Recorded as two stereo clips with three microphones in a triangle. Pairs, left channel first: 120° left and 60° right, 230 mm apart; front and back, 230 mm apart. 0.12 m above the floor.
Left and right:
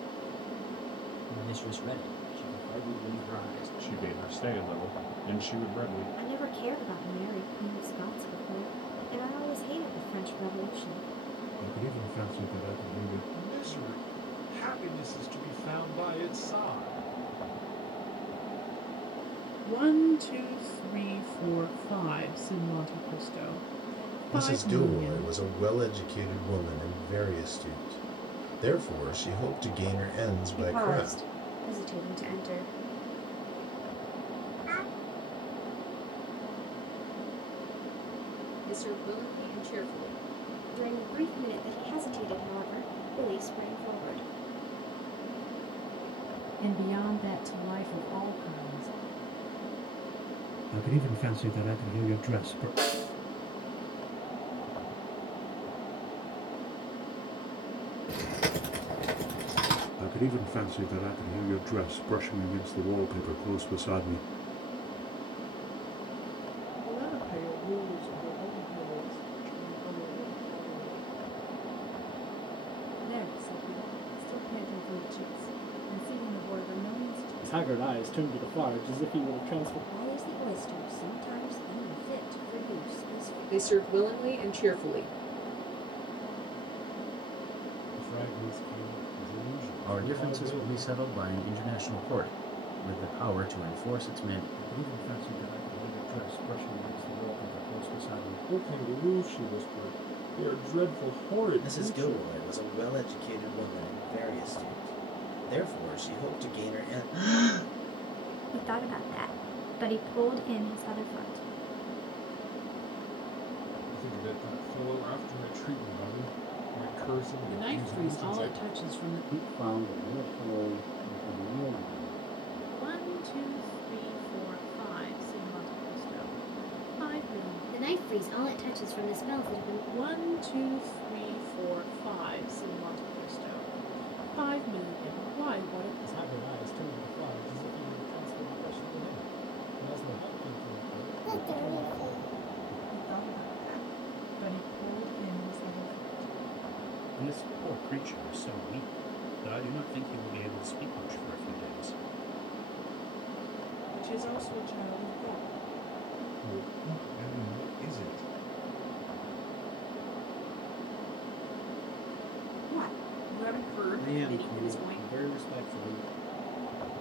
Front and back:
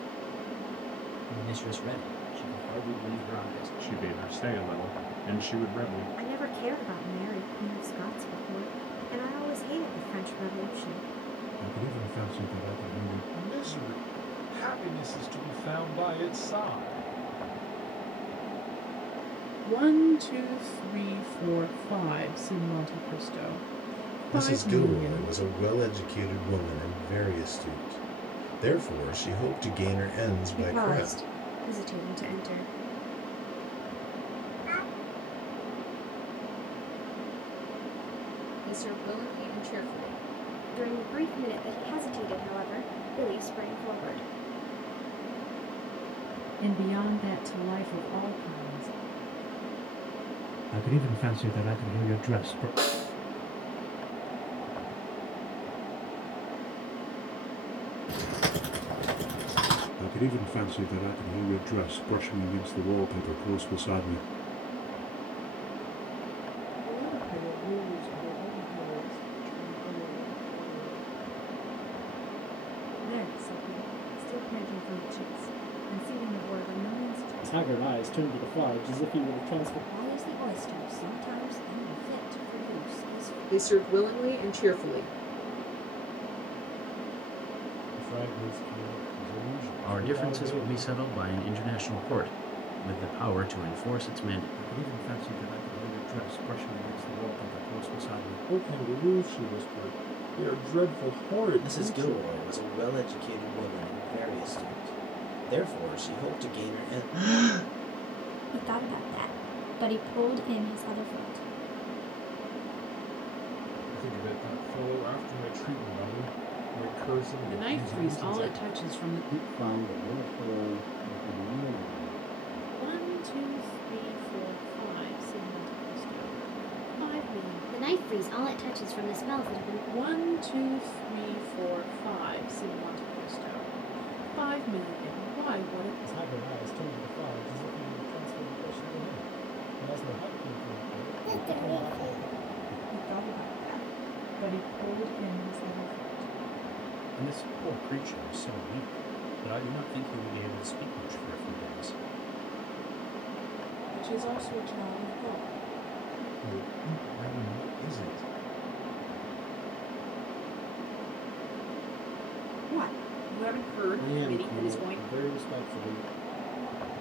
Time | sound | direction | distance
1.3 | a man speaking | 175° left | 2.5 m
3.8 | a man speaking | 110° left | 1.5 m
6.2 | a woman speaking | 115° left | 1.1 m
11.6 | a man speaking | 160° left | 2 m
13.3 | a man speaking | 160° left | 3.5 m
19.6 | a woman speaking | 160° left | 1.7 m
24.3 | a man speaking | 5° left | 1.8 m
30.6 | a woman speaking | 145° right | 2.5 m
34.7 | a child speaking | 35° right | 1.3 m
38.6 | a woman speaking | 140° left | 3.5 m
40.8 | a woman speaking | 75° right | 1.5 m
46.6 | a woman speaking | 165° right | 2.5 m
50.7 | a man speaking | 95° right | 1.8 m
52.8 | a snare drum | 105° right | 2 m
58.1 | chewing | 170° left | 2.5 m
60.0 | a man speaking | straight ahead | 1.5 m
66.9 | a woman speaking | 25° left | 1.6 m
73.0 | a woman speaking | 70° left | 1.5 m
77.4 | a man speaking | 20° left | 1.2 m
79.9 | a woman speaking | 155° left | 3 m
83.5 | a woman speaking | 105° right | 2.5 m
88.0 | a man speaking | 115° left | 3.5 m
89.8 | a man speaking | 80° right | 1.0 m
94.6 | a man speaking | 95° left | 1.3 m
98.5 | a man speaking | 140° left | 1.6 m
101.6 | a man speaking | 115° left | 3 m
107.1 | a gasp | 130° left | 2.5 m
108.5 | a woman speaking | 165° right | 1.2 m
113.9 | a man speaking | 135° left | 2.5 m
117.5 | a woman speaking | 100° right | 1.7 m
119.3 | a man speaking | 145° right | 1.9 m
122.7 | a woman speaking | 160° right | 1.2 m
127.7 | a woman speaking | 85° left | 1.6 m
129.9 | a woman speaking | 115° right | 1.9 m
136.0 | a man speaking | 110° left | 3.5 m
141.2 | a child speaking | straight behind | 0.8 m
142.9 | a woman speaking | 140° left | 3 m
147.2 | a man speaking | 110° right | 2.0 m
153.9 | a woman speaking | 125° left | 2 m
156.4 | a man speaking | 60° right | 1.8 m
162.7 | a woman speaking | 130° left | 3 m
164.0 | a man speaking | 115° left | 1.6 m